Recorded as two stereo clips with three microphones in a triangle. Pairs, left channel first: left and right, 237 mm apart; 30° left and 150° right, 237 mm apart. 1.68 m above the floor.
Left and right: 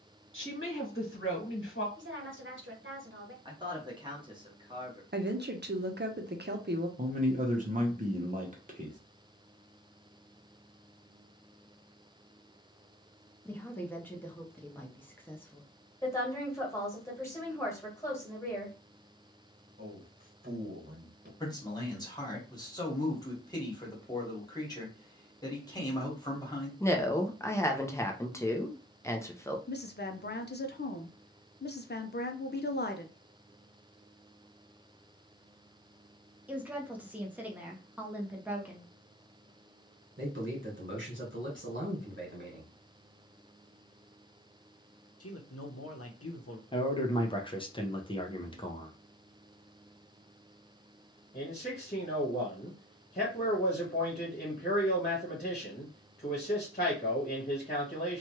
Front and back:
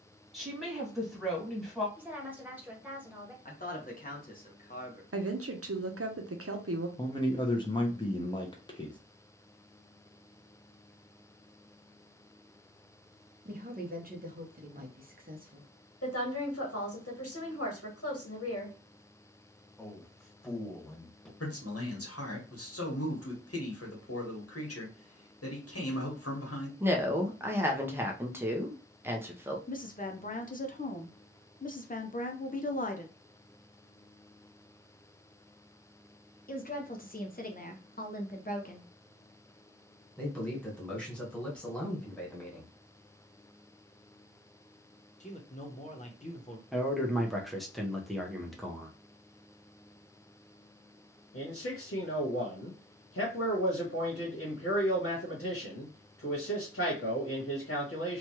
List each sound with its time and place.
0.3 s a woman speaking: 120° left, 1.4 m
2.0 s a woman speaking: 65° right, 1.1 m
3.5 s a man speaking: 20° right, 1.1 m
5.1 s a woman speaking: 135° right, 0.7 m
7.0 s a man speaking: 40° right, 0.7 m
13.4 s a woman speaking: 170° left, 0.8 m
16.0 s a woman speaking: 15° left, 1.5 m
19.8 s a man speaking: 50° right, 1.4 m
21.4 s a man speaking: 20° left, 1.3 m
26.8 s a woman speaking: 150° left, 0.6 m
29.7 s a woman speaking: 70° left, 0.6 m
36.5 s a woman speaking: 10° right, 0.8 m
40.2 s a man speaking: 55° right, 1.5 m
45.2 s a man speaking: 85° left, 0.8 m
46.7 s a man speaking: 120° left, 0.6 m
51.3 s a man speaking: 35° left, 1.1 m